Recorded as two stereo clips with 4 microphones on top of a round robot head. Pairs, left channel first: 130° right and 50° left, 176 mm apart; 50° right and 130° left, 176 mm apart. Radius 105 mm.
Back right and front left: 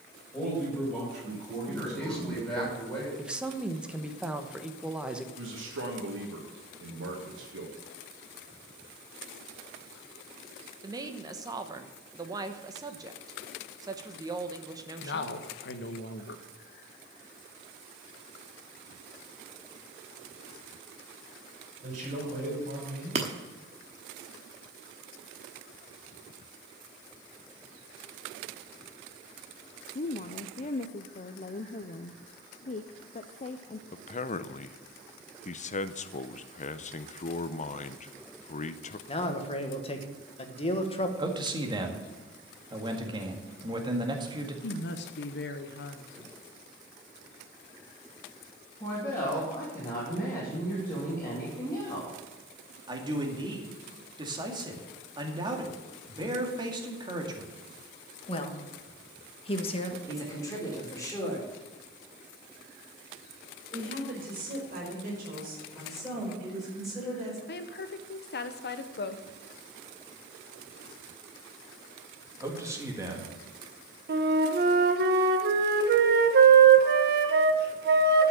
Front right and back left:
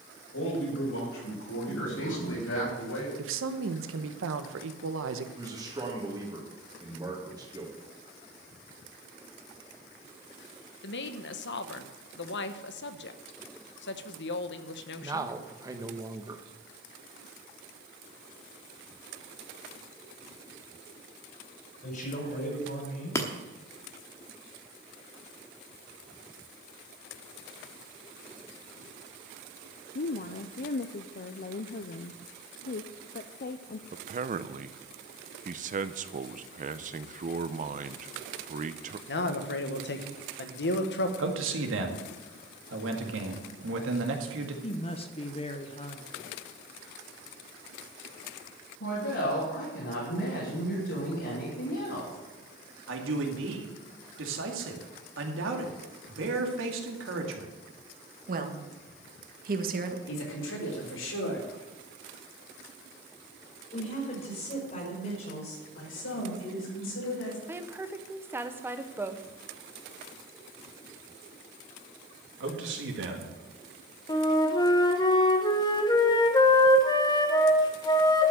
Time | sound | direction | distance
0.3 | a man speaking | 45° right | 5 m
1.6 | a man speaking | 45° right | 6 m
3.2 | a woman speaking | 135° left | 1.0 m
5.4 | a man speaking | 60° left | 2 m
10.8 | a woman speaking | 20° right | 0.9 m
15.0 | a man speaking | 155° right | 1.1 m
21.8 | a man speaking | straight ahead | 5.5 m
23.1 | breaking glass | 20° left | 0.9 m
29.9 | a woman speaking | 85° right | 0.6 m
33.9 | a man speaking | straight behind | 0.7 m
39.1 | a man speaking | 70° right | 1.4 m
41.2 | a man speaking | 115° left | 1.8 m
44.6 | a woman speaking | 110° right | 0.9 m
48.8 | a woman speaking | 55° right | 3 m
52.9 | a man speaking | 115° left | 2 m
58.3 | a woman speaking | 170° left | 1.5 m
60.1 | a man speaking | 55° right | 3.5 m
63.7 | a woman speaking | straight ahead | 5 m
65.8 | a woman speaking | 40° right | 6.5 m
67.5 | a woman speaking | 150° right | 1.0 m
72.4 | a man speaking | 125° left | 3 m
74.1 | a flute | 20° left | 1.2 m